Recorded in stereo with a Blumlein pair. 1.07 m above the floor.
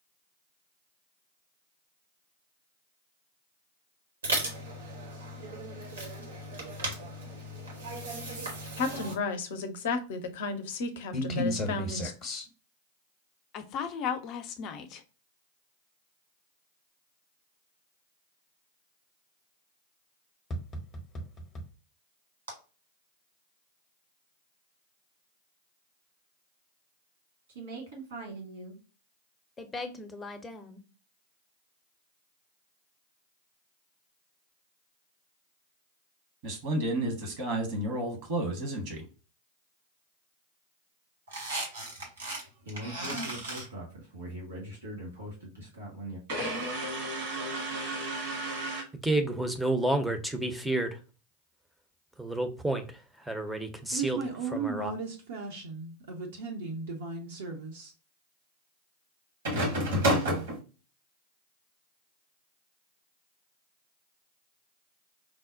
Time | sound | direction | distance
4.2 | dishes clattering | 70° right | 1.0 m
8.8 | a woman speaking | 55° left | 0.5 m
11.1 | a man speaking | 25° left | 0.7 m
13.5 | a woman speaking | 40° left | 0.5 m
20.5 | tapping | 20° left | 0.7 m
22.5 | a clap | 70° right | 1.4 m
27.5 | a woman speaking | 70° right | 1.4 m
29.6 | a woman speaking | 15° left | 0.6 m
36.4 | a man speaking | 50° right | 0.9 m
41.3 | a squeak | 70° right | 1.4 m
42.6 | a man speaking | 70° right | 1.6 m
46.3 | a blender | 50° right | 1.0 m
48.9 | a man speaking | straight ahead | 0.5 m
53.9 | a woman speaking | 60° right | 0.6 m
59.5 | a rattle | 60° right | 1.1 m